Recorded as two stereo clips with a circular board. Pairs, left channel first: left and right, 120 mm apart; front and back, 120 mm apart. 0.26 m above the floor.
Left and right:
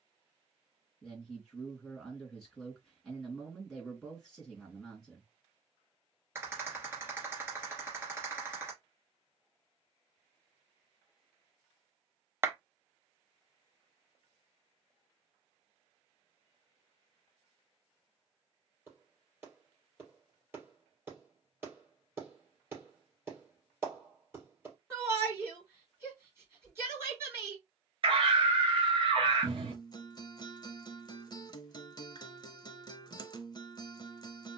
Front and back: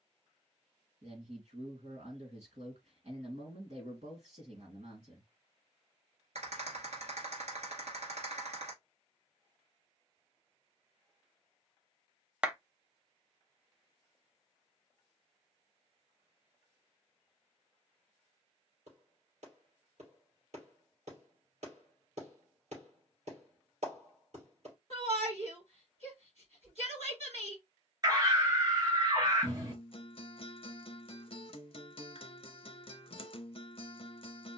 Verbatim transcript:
Then he drew her under his cloak, and in a moment they were both sitting on the mountain.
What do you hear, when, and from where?
1.0 s a man speaking: 175° left, 3 m
6.3 s a rattle: 160° right, 2.5 m
12.4 s a clap: 110° right, 0.7 m
18.9 s a clap: 160° right, 4.5 m
24.9 s a shout: 160° right, 4 m
28.0 s a scream: 130° right, 2.5 m
29.7 s a guitar: 35° left, 0.6 m